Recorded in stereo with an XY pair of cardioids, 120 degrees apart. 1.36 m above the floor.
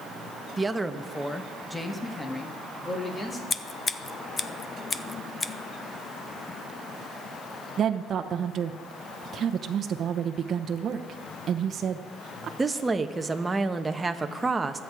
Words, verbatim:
The other of the four, James McHenry, voted against. Then, thought the hunter, cabbage must have already begun to work, and he said, "This lake is a mile and a half across,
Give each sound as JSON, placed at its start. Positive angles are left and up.
{"t": 0.6, "sound": "a man speaking", "azimuth_deg": -20, "distance_m": 1.0}
{"t": 3.5, "sound": "scissors", "azimuth_deg": 30, "distance_m": 0.7}
{"t": 7.8, "sound": "a woman speaking", "azimuth_deg": -45, "distance_m": 1.0}
{"t": 12.6, "sound": "a woman speaking", "azimuth_deg": -15, "distance_m": 1.1}